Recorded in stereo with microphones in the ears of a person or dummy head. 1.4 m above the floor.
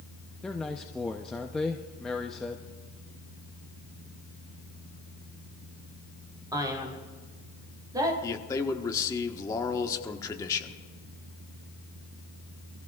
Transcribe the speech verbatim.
They're nice boys, aren't they? Mary said. I am. That... Yet they would receive laurels from tradition.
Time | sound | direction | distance
0.4 | a man speaking | 10° left (ahead or behind) | 0.6 m
6.5 | a man speaking | 15° right (ahead or behind) | 3 m
8.2 | a man speaking | 20° left (ahead or behind) | 1.2 m